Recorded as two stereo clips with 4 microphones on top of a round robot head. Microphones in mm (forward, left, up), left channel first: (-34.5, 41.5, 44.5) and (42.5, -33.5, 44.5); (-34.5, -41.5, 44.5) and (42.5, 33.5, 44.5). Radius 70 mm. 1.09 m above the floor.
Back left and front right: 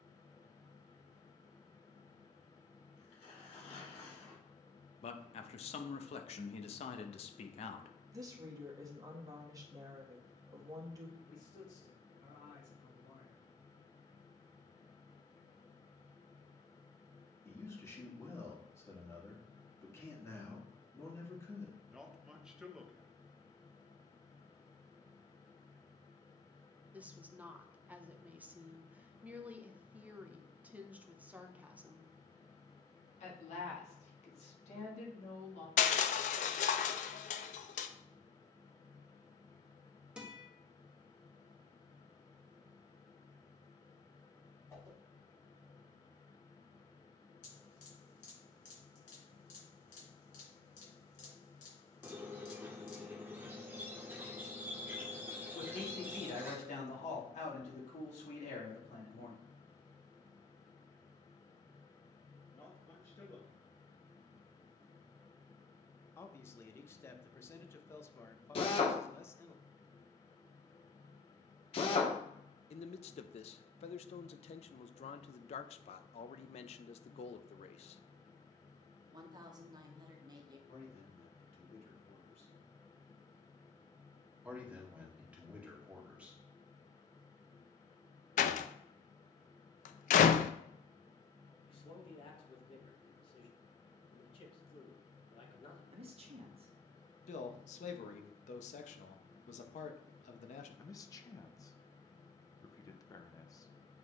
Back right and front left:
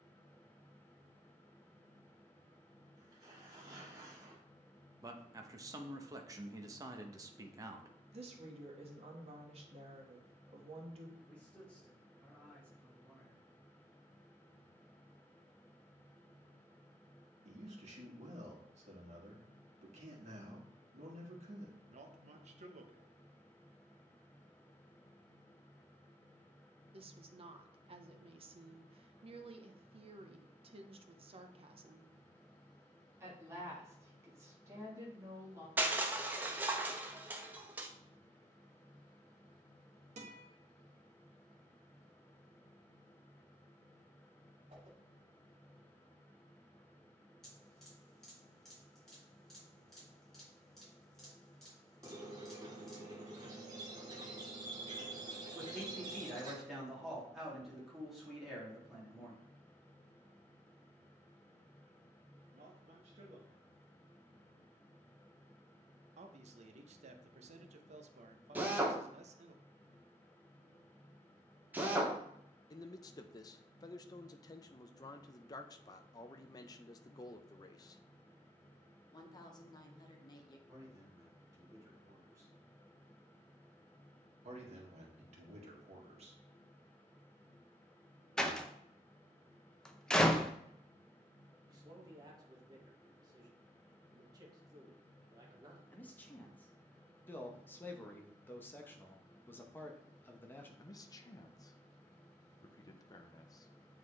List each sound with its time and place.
3.0 s tearing paper: 100° left, 2.5 m
5.0 s a man speaking: 105° left, 0.9 m
8.1 s a woman speaking: 15° left, 1.6 m
11.2 s a man speaking: 145° left, 2.5 m
17.4 s a man speaking: 70° left, 1.8 m
21.9 s a man speaking: 40° left, 1.1 m
26.9 s a woman speaking: 30° left, 0.9 m
33.2 s a woman speaking: 110° left, 1.6 m
35.8 s crushing: 120° left, 0.6 m
40.2 s a guitar: 35° left, 1.7 m
44.7 s a whoosh: 75° left, 1.2 m
47.4 s dripping: 140° left, 3 m
52.0 s a squeak: 15° left, 0.7 m
55.5 s a man speaking: 135° left, 2.5 m
62.5 s a man speaking: 75° left, 1.6 m
66.2 s a man speaking: 65° left, 0.8 m
68.5 s a drill: 115° left, 1.3 m
72.7 s a man speaking: 165° left, 0.5 m
79.1 s a woman speaking: 90° right, 1.2 m
80.7 s a man speaking: 110° left, 3.5 m
84.4 s a man speaking: 30° left, 2.0 m
88.4 s a door slam: 140° left, 0.5 m
91.7 s a man speaking: 100° left, 1.9 m
95.9 s a man speaking: 60° right, 1.3 m
97.3 s a man speaking: 150° left, 0.9 m
100.8 s a man speaking: straight behind, 0.8 m